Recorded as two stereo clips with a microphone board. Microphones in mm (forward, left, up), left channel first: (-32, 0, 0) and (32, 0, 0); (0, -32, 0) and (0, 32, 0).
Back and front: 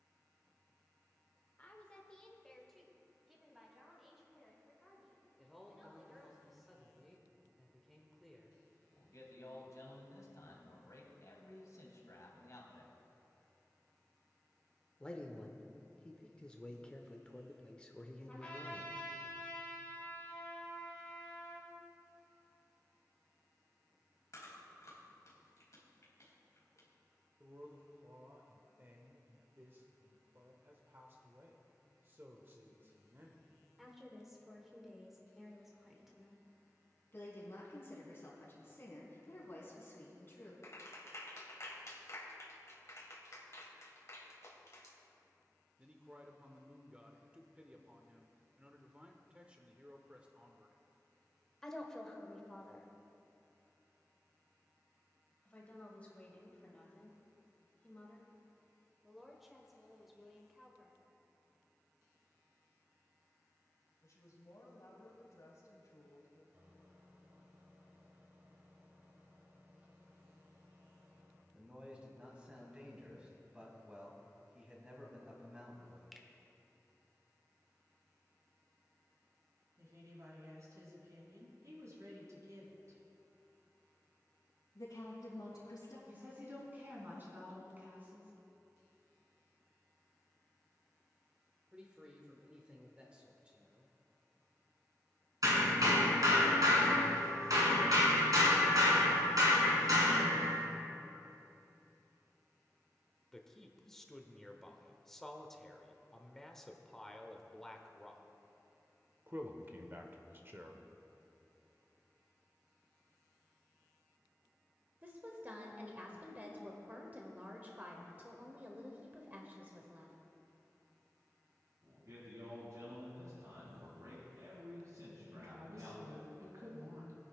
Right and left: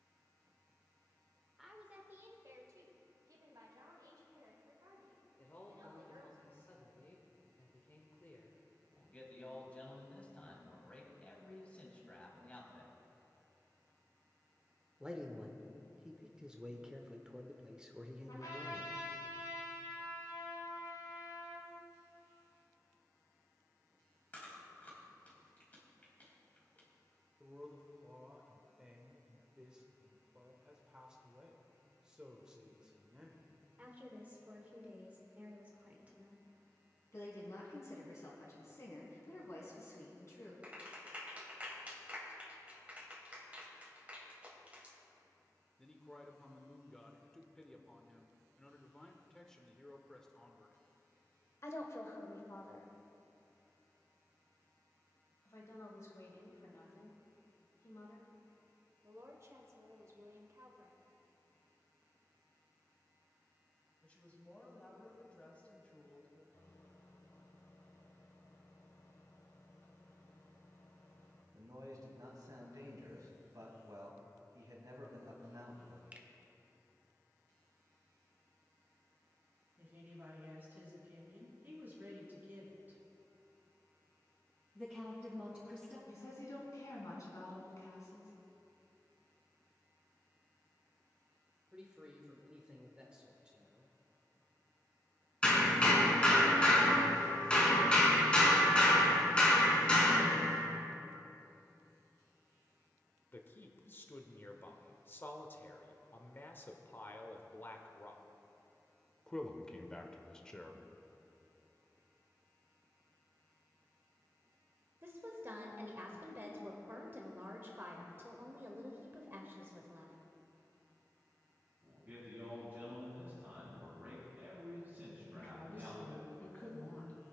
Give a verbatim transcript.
I was at the Inn Fair too, given by John H. Pinnock McCarthy. It all and dawned upon me suddenly, and became clear. Get the old gentleman this time, or break every cinch strap in the outfit. Lighting one, he picked his way carefully toward the place where he had been warned. The world of claw and fang and fist and club has passed away, so say the city men. After this, for a few days, Mary was quiet enough. Billy did not consider herself much of a singer, but her voice was sweet and true. Then he cried upon the moon god, who took pity upon him, and under divine protection the hero pressed onward. I don't feel hungry, Father. Have I done all this waiting for nothing? He muttered. The Lord Chancellor was William Cowper. But she was more elaborately dressed and jeweled than... The noise did not sound dangerous, but, well, he had never been up a mountain. If anybody asked his opinion, he was ready to give it. The Count of Monte Cristo? He says he don't care much about old castles. Pretty free from anything of that sort, you know. The keep stood nearby, solitary, a massive pile of black rock. Quillam came back to his chair. This was done, and the aspen beds were burnt in a large fire until only a little heap of ashes was left. Get the old gentleman this time, or break every cinch strap in the outfit. He tried to soothe her, but couldn't wander.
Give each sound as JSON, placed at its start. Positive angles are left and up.
{"t": 1.6, "sound": "a woman speaking", "azimuth_deg": 180, "distance_m": 0.9}
{"t": 5.4, "sound": "a man speaking", "azimuth_deg": -90, "distance_m": 1.1}
{"t": 8.9, "sound": "a man speaking", "azimuth_deg": -160, "distance_m": 2.5}
{"t": 15.0, "sound": "a man speaking", "azimuth_deg": 145, "distance_m": 0.8}
{"t": 18.3, "sound": "a trumpet", "azimuth_deg": -110, "distance_m": 3.5}
{"t": 24.3, "sound": "chewing", "azimuth_deg": -155, "distance_m": 3.0}
{"t": 27.4, "sound": "a man speaking", "azimuth_deg": 20, "distance_m": 1.0}
{"t": 33.8, "sound": "a woman speaking", "azimuth_deg": 80, "distance_m": 1.4}
{"t": 37.1, "sound": "a woman speaking", "azimuth_deg": -130, "distance_m": 3.5}
{"t": 40.6, "sound": "a clap", "azimuth_deg": 155, "distance_m": 2.0}
{"t": 45.8, "sound": "a man speaking", "azimuth_deg": -25, "distance_m": 0.8}
{"t": 51.6, "sound": "a woman speaking", "azimuth_deg": -100, "distance_m": 1.2}
{"t": 55.5, "sound": "a woman speaking", "azimuth_deg": -115, "distance_m": 2.5}
{"t": 59.0, "sound": "a woman speaking", "azimuth_deg": 85, "distance_m": 1.2}
{"t": 64.0, "sound": "a woman speaking", "azimuth_deg": -160, "distance_m": 3.0}
{"t": 66.5, "sound": "a microwave", "azimuth_deg": -55, "distance_m": 1.5}
{"t": 71.5, "sound": "a man speaking", "azimuth_deg": 70, "distance_m": 2.5}
{"t": 76.1, "sound": "a finger snap", "azimuth_deg": 90, "distance_m": 0.9}
{"t": 79.8, "sound": "a woman speaking", "azimuth_deg": 30, "distance_m": 3.5}
{"t": 84.8, "sound": "a woman speaking", "azimuth_deg": 175, "distance_m": 3.5}
{"t": 86.1, "sound": "a woman speaking", "azimuth_deg": -55, "distance_m": 3.5}
{"t": 91.7, "sound": "a man speaking", "azimuth_deg": 40, "distance_m": 1.0}
{"t": 95.4, "sound": "hammering", "azimuth_deg": -15, "distance_m": 2.5}
{"t": 103.3, "sound": "a man speaking", "azimuth_deg": -100, "distance_m": 0.9}
{"t": 109.3, "sound": "a man speaking", "azimuth_deg": -20, "distance_m": 0.9}
{"t": 115.0, "sound": "a woman speaking", "azimuth_deg": 50, "distance_m": 1.3}
{"t": 121.8, "sound": "a man speaking", "azimuth_deg": 25, "distance_m": 4.5}
{"t": 125.3, "sound": "a woman speaking", "azimuth_deg": -25, "distance_m": 2.5}